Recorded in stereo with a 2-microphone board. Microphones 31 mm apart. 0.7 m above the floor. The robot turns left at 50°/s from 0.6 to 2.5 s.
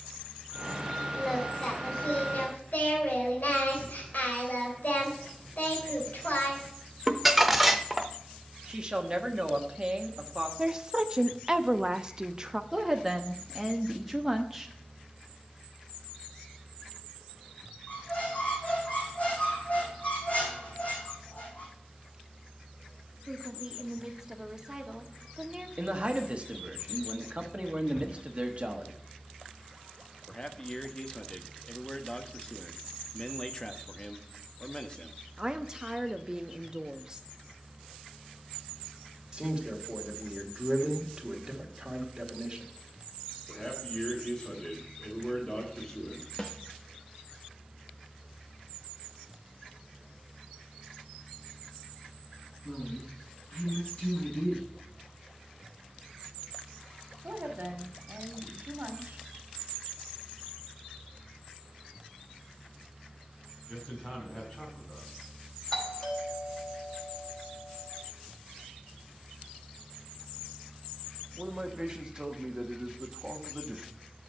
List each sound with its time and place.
1.2 s singing: straight behind, 3 m; by 6.7 s 115° left, 3 m
7.1 s crumpling: 5° right (ahead or behind), 0.7 m
8.7 s a woman speaking: 30° right (ahead or behind), 1.2 m
10.6 s a woman speaking: 25° right (ahead or behind), 0.5 m
12.7 s a woman speaking: 5° right (ahead or behind), 0.8 m
17.9 s a squeak: 45° left (ahead or behind), 3 m
23.3 s a woman speaking: 20° right (ahead or behind), 1.4 m
25.8 s a man speaking: 40° right (ahead or behind), 1.2 m
27.9 s a cupboard door: 15° left (ahead or behind), 6 m
30.3 s a man speaking: 20° left (ahead or behind), 0.9 m
35.4 s a woman speaking: 25° right (ahead or behind), 0.7 m
39.3 s a man speaking: 20° right (ahead or behind), 1.7 m
43.5 s a man speaking: 25° left (ahead or behind), 2 m
46.4 s a snare drum: 25° left (ahead or behind), 1.0 m
52.6 s a woman speaking: 30° left (ahead or behind), 6 m
57.2 s a woman speaking: 65° right (ahead or behind), 1.5 m
63.7 s a man speaking: 20° left (ahead or behind), 4.5 m
65.7 s a doorbell: 15° left (ahead or behind), 4.5 m
71.3 s a man speaking: 25° right (ahead or behind), 1.3 m